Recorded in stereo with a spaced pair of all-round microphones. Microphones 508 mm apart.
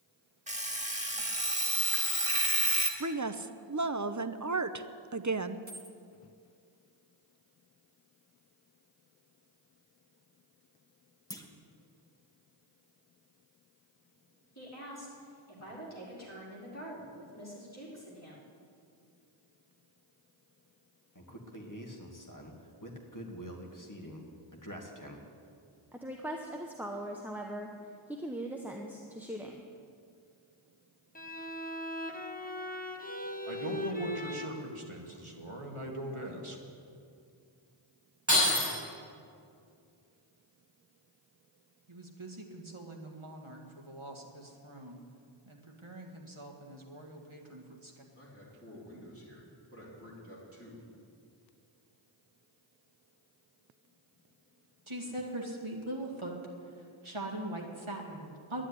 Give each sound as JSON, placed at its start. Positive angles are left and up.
{"t": 0.5, "sound": "an alarm clock", "side_deg": -15, "distance_m": 1.5}
{"t": 3.0, "sound": "a woman speaking", "side_deg": -35, "distance_m": 0.6}
{"t": 5.7, "sound": "a dropped coin", "side_deg": -35, "distance_m": 1.2}
{"t": 11.3, "sound": "a clunk", "side_deg": 5, "distance_m": 1.1}
{"t": 14.6, "sound": "a woman speaking", "side_deg": 30, "distance_m": 4.5}
{"t": 21.1, "sound": "a man speaking", "side_deg": 40, "distance_m": 2.0}
{"t": 25.9, "sound": "a woman speaking", "side_deg": -5, "distance_m": 0.9}
{"t": 31.1, "sound": "a violin", "side_deg": 15, "distance_m": 0.9}
{"t": 33.5, "sound": "a man speaking", "side_deg": -75, "distance_m": 2.0}
{"t": 38.3, "sound": "breaking glass", "side_deg": -35, "distance_m": 6.0}
{"t": 41.9, "sound": "a woman speaking", "side_deg": -70, "distance_m": 2.0}
{"t": 48.1, "sound": "a man speaking", "side_deg": 25, "distance_m": 3.5}
{"t": 54.9, "sound": "a woman speaking", "side_deg": -70, "distance_m": 2.0}